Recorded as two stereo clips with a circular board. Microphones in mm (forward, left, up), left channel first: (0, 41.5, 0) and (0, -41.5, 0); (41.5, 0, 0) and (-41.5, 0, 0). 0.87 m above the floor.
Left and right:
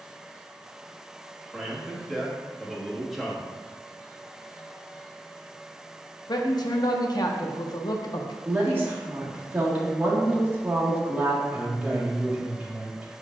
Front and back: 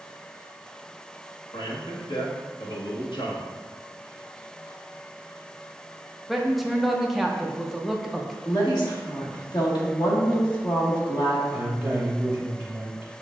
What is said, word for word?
Triumphant Death of a Little Child. Breton turned on the captive with a look of... Letty's heart felt a wonderful throb of gladness. I'm going with him tonight.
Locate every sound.
1.5 s a man speaking: straight ahead, 1.0 m
6.3 s a man speaking: 95° left, 0.6 m
8.4 s a woman speaking: 25° right, 1.2 m
11.5 s a man speaking: 140° right, 0.9 m